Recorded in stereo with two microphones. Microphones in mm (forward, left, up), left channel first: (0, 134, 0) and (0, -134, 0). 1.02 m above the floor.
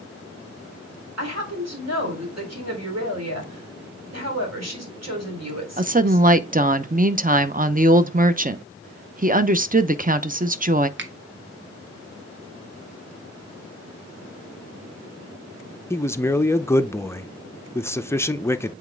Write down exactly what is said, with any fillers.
I happen to know the King of Euralia. However, she's chosen you as... A sudden light dawned, meantime, on the old merchant. He understood the Countess's joy. He was merely a good boy, with sufficient wickedness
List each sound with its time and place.
1.2 s a woman speaking: 65° right (ahead or behind), 4 m
5.8 s a woman speaking: 30° right (ahead or behind), 0.7 m
11.0 s a finger snap: 40° right (ahead or behind), 1.1 m
15.9 s a man speaking: 10° left (ahead or behind), 0.5 m